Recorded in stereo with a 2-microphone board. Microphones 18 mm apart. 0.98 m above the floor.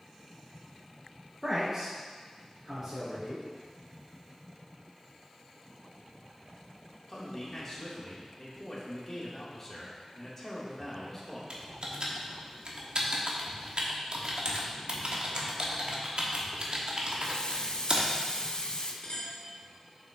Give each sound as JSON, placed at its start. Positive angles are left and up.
{"t": 1.4, "sound": "a man speaking", "side_deg": -20, "distance_m": 0.8}
{"t": 7.1, "sound": "a man speaking", "side_deg": 25, "distance_m": 1.6}
{"t": 11.5, "sound": "typing on a keyboard", "side_deg": -50, "distance_m": 0.9}
{"t": 17.2, "sound": "a running tap", "side_deg": 45, "distance_m": 0.5}
{"t": 19.0, "sound": "a clink", "side_deg": 45, "distance_m": 1.7}